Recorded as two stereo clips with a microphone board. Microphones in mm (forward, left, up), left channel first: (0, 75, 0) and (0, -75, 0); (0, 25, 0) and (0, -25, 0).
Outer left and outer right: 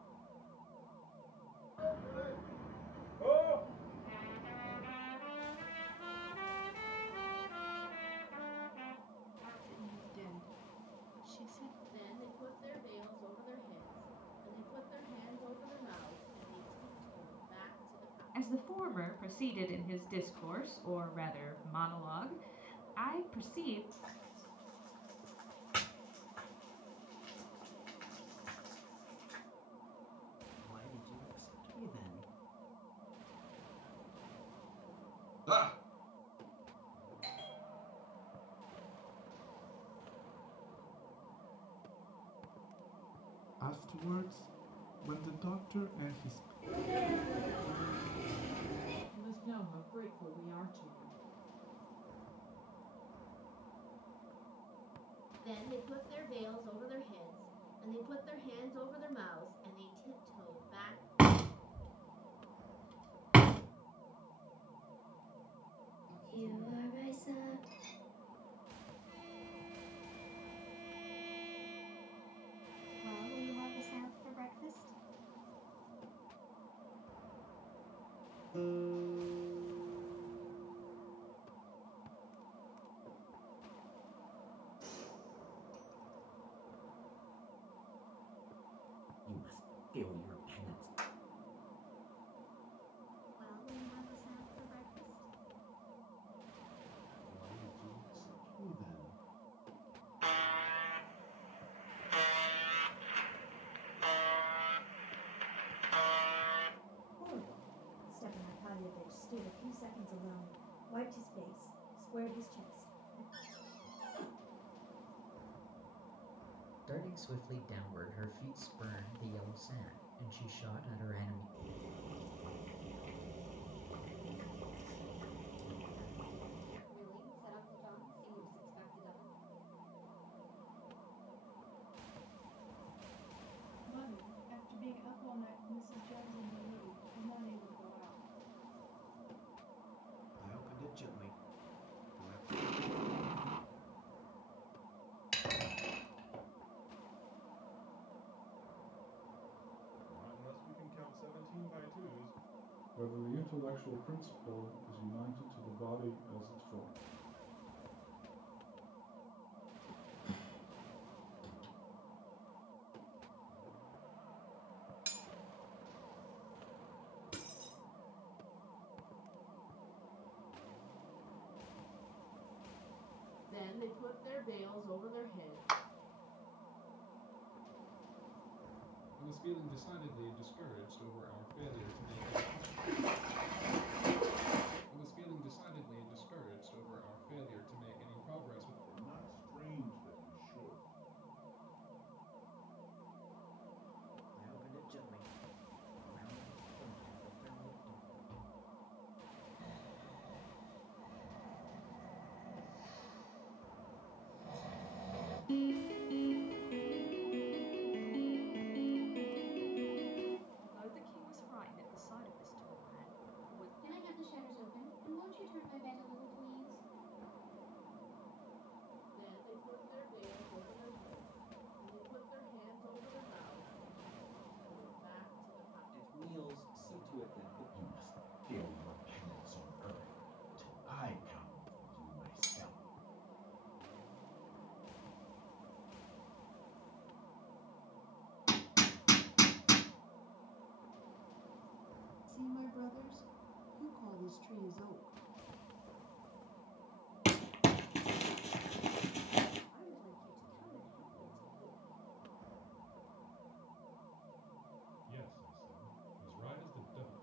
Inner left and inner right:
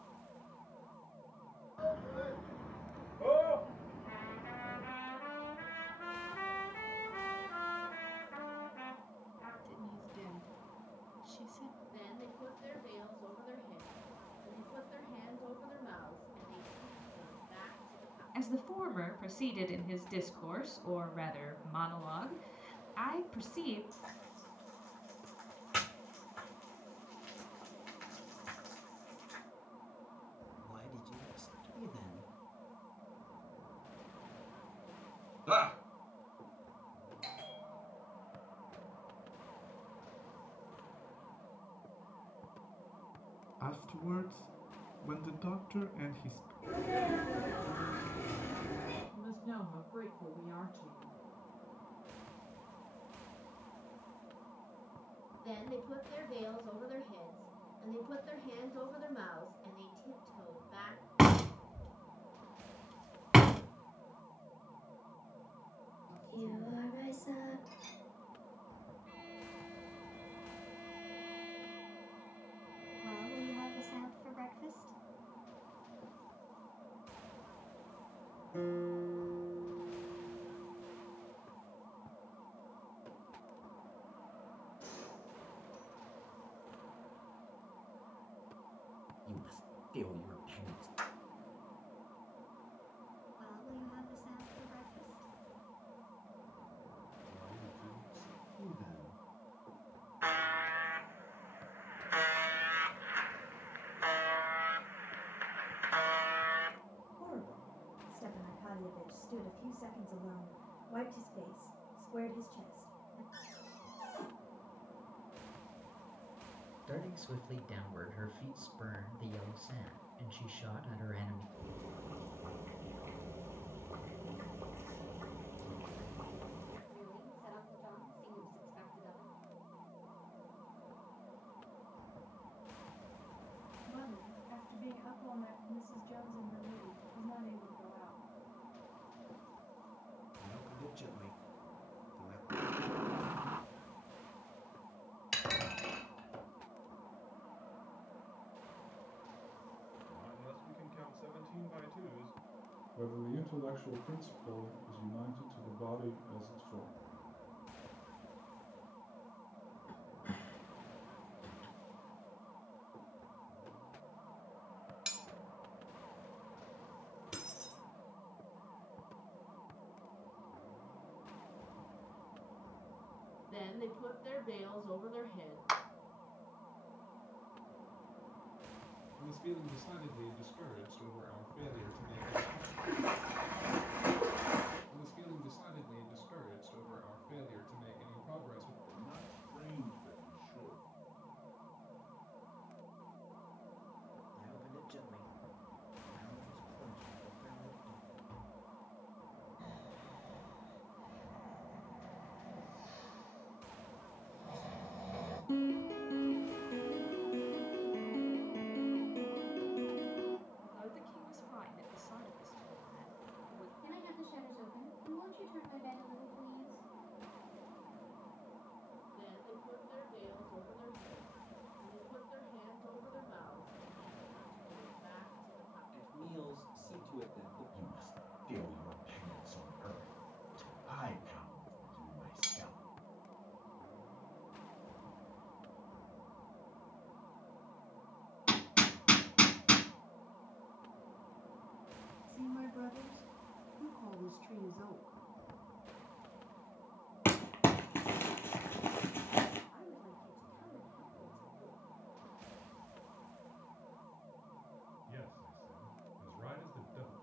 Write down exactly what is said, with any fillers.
Sydney's dead, she said. Then they put their veils over their heads, and they put their hands over their mouths, and they took them back to the house. As the former proceeded in his discourse, or rather monologue, I perceived Why did you accept me then? Ah! Afterwards, when the doctor and his... You must know how grateful we are to you. Then they put their veils over their heads, and they put their hands over their mouths, and they tiptoed back. You are my son. Well, will you have us out for breakfast? You must feel your repentance. Well, will you have us out for breakfast? Why did you accept me then? Horrible. Stepan Arkadyevitch stood a few seconds alone, wiped his face, squared his chest. Darting swiftly downward, her feet spurned the yellow sand, and she shot at her enemy. Really? Said Uncle John, senior suspected of it. Mother, after being up all night with Missus Jones and her movie, is not able to go out. I opened it gently. The lamp... Not unless we can count seventeen by twos. Whether the intellectual principle is united to the body as its form. Then they put their veils over their heads. I was feeling decidedly discouraged over our failure to make I was feeling decidedly discouraged over our failure to make any progress with... And not strange that you should. I opened it gently. The lounge was plunged in profound darkness. Although the king was frightened at the sight of this tall man, who was... Can I have the shutters open? And won't you turn my bed a little, please? Then they put their veils over their heads, and they put their hands over their mouths, and they tiptoed back to the palace. If Niels, see to it that the... You must feel your penance on earth, till I pound for you myself. See, my brothers, you call this tree his oak. I would like you to come and help me to oak. Yes, I said, as right as the devil.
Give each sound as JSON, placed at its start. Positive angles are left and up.
{"t": 1.8, "sound": "a shout", "side_deg": 10, "distance_m": 2.0}
{"t": 4.0, "sound": "a trumpet", "side_deg": 50, "distance_m": 3.5}
{"t": 9.7, "sound": "a woman speaking", "side_deg": 0, "distance_m": 1.0}
{"t": 11.9, "sound": "a woman speaking", "side_deg": 20, "distance_m": 3.0}
{"t": 18.3, "sound": "a woman speaking", "side_deg": 10, "distance_m": 1.1}
{"t": 23.9, "sound": "frying", "side_deg": 10, "distance_m": 4.5}
{"t": 30.6, "sound": "a man speaking", "side_deg": 10, "distance_m": 1.3}
{"t": 35.5, "sound": "a shout", "side_deg": -30, "distance_m": 1.2}
{"t": 37.2, "sound": "a bell", "side_deg": -10, "distance_m": 1.8}
{"t": 43.6, "sound": "a man speaking", "side_deg": 30, "distance_m": 1.2}
{"t": 46.6, "sound": "a sneeze", "side_deg": 45, "distance_m": 2.5}
{"t": 49.1, "sound": "a woman speaking", "side_deg": 30, "distance_m": 5.0}
{"t": 55.4, "sound": "a woman speaking", "side_deg": 0, "distance_m": 2.0}
{"t": 61.2, "sound": "a door slam", "side_deg": -10, "distance_m": 0.7}
{"t": 66.1, "sound": "singing", "side_deg": 60, "distance_m": 2.5}
{"t": 67.7, "sound": "a clink", "side_deg": 5, "distance_m": 6.0}
{"t": 69.1, "sound": "a violin", "side_deg": -25, "distance_m": 1.5}
{"t": 73.0, "sound": "a woman speaking", "side_deg": -20, "distance_m": 1.1}
{"t": 78.5, "sound": "a guitar", "side_deg": 40, "distance_m": 5.5}
{"t": 84.8, "sound": "a gunshot", "side_deg": 25, "distance_m": 5.5}
{"t": 89.3, "sound": "a woman speaking", "side_deg": -15, "distance_m": 1.6}
{"t": 91.0, "sound": "a clap", "side_deg": 15, "distance_m": 4.0}
{"t": 93.4, "sound": "a woman speaking", "side_deg": -10, "distance_m": 2.5}
{"t": 97.3, "sound": "a man speaking", "side_deg": 30, "distance_m": 4.0}
{"t": 100.2, "sound": "a buzzer", "side_deg": -50, "distance_m": 0.7}
{"t": 107.2, "sound": "a woman speaking", "side_deg": 30, "distance_m": 5.0}
{"t": 113.3, "sound": "a cupboard door", "side_deg": 65, "distance_m": 3.0}
{"t": 116.9, "sound": "a man speaking", "side_deg": -20, "distance_m": 2.5}
{"t": 121.5, "sound": "boiling", "side_deg": -55, "distance_m": 2.5}
{"t": 126.9, "sound": "a woman speaking", "side_deg": 35, "distance_m": 4.5}
{"t": 133.9, "sound": "a woman speaking", "side_deg": 50, "distance_m": 3.5}
{"t": 140.4, "sound": "a man speaking", "side_deg": 0, "distance_m": 1.8}
{"t": 142.5, "sound": "an explosion", "side_deg": -50, "distance_m": 0.7}
{"t": 145.3, "sound": "dishes clattering", "side_deg": 0, "distance_m": 2.0}
{"t": 150.1, "sound": "a man speaking", "side_deg": -20, "distance_m": 2.5}
{"t": 153.0, "sound": "a man speaking", "side_deg": 15, "distance_m": 1.9}
{"t": 159.9, "sound": "a cupboard door", "side_deg": 35, "distance_m": 0.8}
{"t": 165.1, "sound": "cutlery clinking", "side_deg": -15, "distance_m": 0.9}
{"t": 167.3, "sound": "keys jangling", "side_deg": -10, "distance_m": 2.5}
{"t": 173.5, "sound": "a woman speaking", "side_deg": 20, "distance_m": 1.1}
{"t": 175.7, "sound": "a clap", "side_deg": -5, "distance_m": 1.1}
{"t": 179.2, "sound": "a man speaking", "side_deg": 25, "distance_m": 3.0}
{"t": 181.6, "sound": "a splash", "side_deg": -35, "distance_m": 1.6}
{"t": 184.9, "sound": "a man speaking", "side_deg": 5, "distance_m": 2.5}
{"t": 188.8, "sound": "a man speaking", "side_deg": 15, "distance_m": 4.0}
{"t": 194.3, "sound": "a man speaking", "side_deg": 10, "distance_m": 3.0}
{"t": 198.3, "sound": "tapping", "side_deg": 40, "distance_m": 6.0}
{"t": 199.6, "sound": "snoring", "side_deg": 20, "distance_m": 5.0}
{"t": 205.5, "sound": "a piano", "side_deg": 80, "distance_m": 1.2}
{"t": 210.6, "sound": "a man speaking", "side_deg": -5, "distance_m": 1.1}
{"t": 213.8, "sound": "a woman speaking", "side_deg": 40, "distance_m": 5.5}
{"t": 219.2, "sound": "a woman speaking", "side_deg": 25, "distance_m": 5.0}
{"t": 225.9, "sound": "a man speaking", "side_deg": 25, "distance_m": 5.0}
{"t": 227.7, "sound": "a woman speaking", "side_deg": 10, "distance_m": 5.5}
{"t": 232.4, "sound": "cutlery clinking", "side_deg": -20, "distance_m": 0.6}
{"t": 238.5, "sound": "hammering", "side_deg": 25, "distance_m": 1.2}
{"t": 242.3, "sound": "a woman speaking", "side_deg": -35, "distance_m": 1.3}
{"t": 247.2, "sound": "crumpling", "side_deg": 50, "distance_m": 1.1}
{"t": 249.7, "sound": "a woman speaking", "side_deg": 35, "distance_m": 5.5}
{"t": 255.1, "sound": "a man speaking", "side_deg": -40, "distance_m": 2.5}